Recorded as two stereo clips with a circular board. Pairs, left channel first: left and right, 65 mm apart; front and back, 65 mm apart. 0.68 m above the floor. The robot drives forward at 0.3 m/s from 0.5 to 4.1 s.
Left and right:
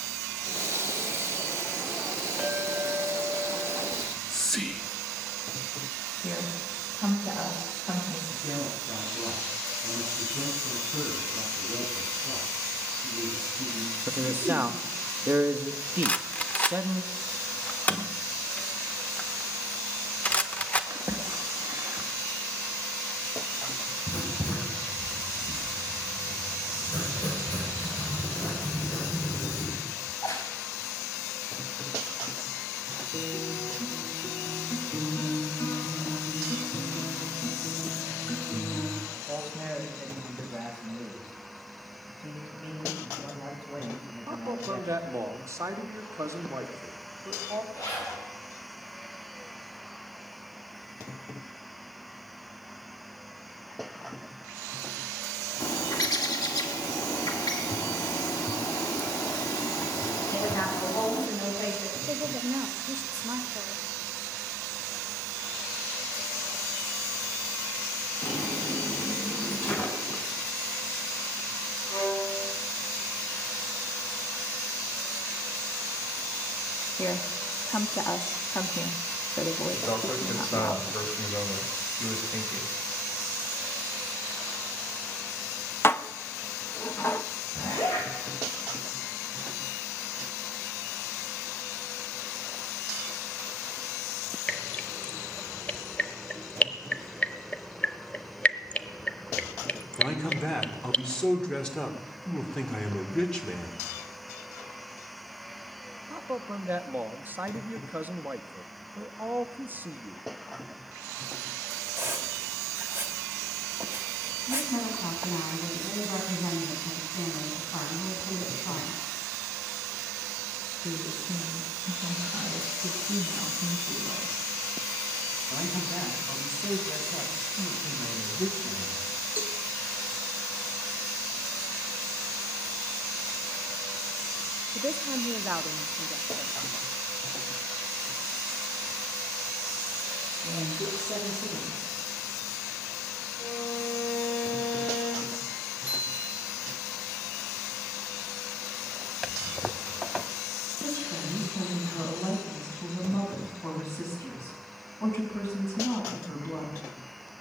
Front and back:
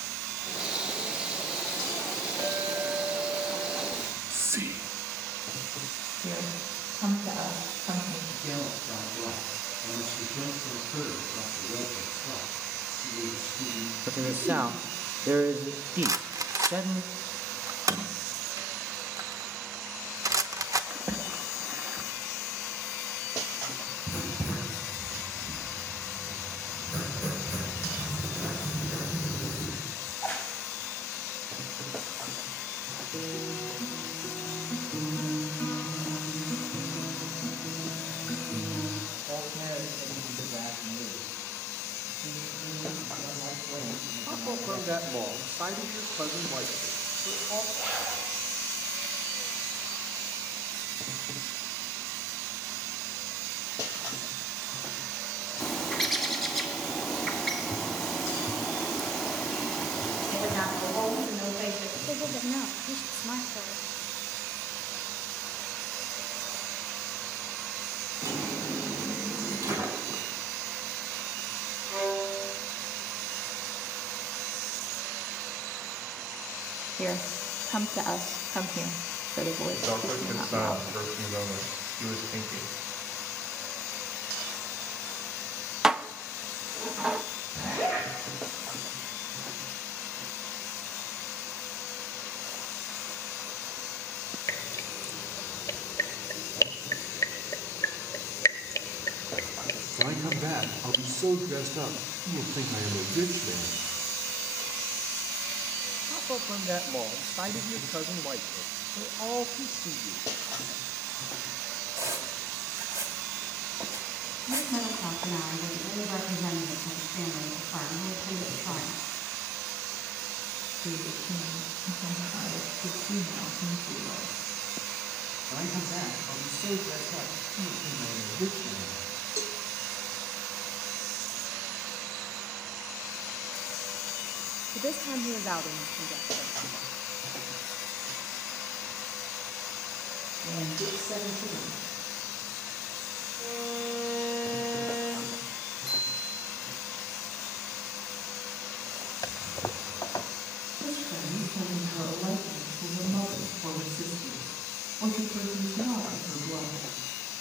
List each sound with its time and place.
2.4 s a clink: 170° right, 3.5 m
3.9 s whispering: 165° left, 0.9 m
6.2 s a woman speaking: 150° left, 4.5 m
8.3 s a man speaking: 80° left, 9 m
14.1 s a man speaking: 135° right, 0.8 m
16.0 s a rattle: 155° left, 0.9 m
20.9 s a splash: 130° right, 1.6 m
24.1 s writing: 90° left, 8 m
30.1 s a crack: 75° left, 3 m
33.1 s a guitar: 65° left, 2.5 m
39.1 s a man speaking: 165° left, 4.5 m
44.3 s a man speaking: 120° right, 1.6 m
47.7 s a zipper: 105° left, 5.5 m
55.6 s a bird: 85° left, 1.6 m
60.3 s a woman speaking: 100° left, 5.5 m
62.0 s a woman speaking: 80° right, 1.1 m
68.2 s a drawer: 140° left, 3.5 m
71.9 s a violin: 110° left, 4 m
77.0 s a woman speaking: 85° left, 1.0 m
79.7 s a man speaking: 115° left, 3 m
85.8 s dishes clattering: 105° left, 0.5 m
87.5 s a zipper: 90° left, 8 m
94.5 s dripping: 20° left, 0.6 m
100.0 s a man speaking: 165° left, 2.5 m
106.1 s a man speaking: 120° right, 0.7 m
112.0 s a squeak: 145° right, 2 m
114.5 s a woman speaking: 75° left, 4.5 m
120.8 s a woman speaking: 150° left, 5.5 m
125.5 s a man speaking: 130° left, 4 m
129.4 s a cowbell: 145° right, 1.0 m
134.8 s a woman speaking: 65° right, 0.6 m
140.4 s a man speaking: 75° left, 8.5 m
143.4 s a violin: 90° left, 9.5 m
145.9 s a bicycle bell: 95° left, 8 m
149.2 s a toilet flushing: straight ahead, 0.7 m
150.8 s a woman speaking: 130° left, 6.5 m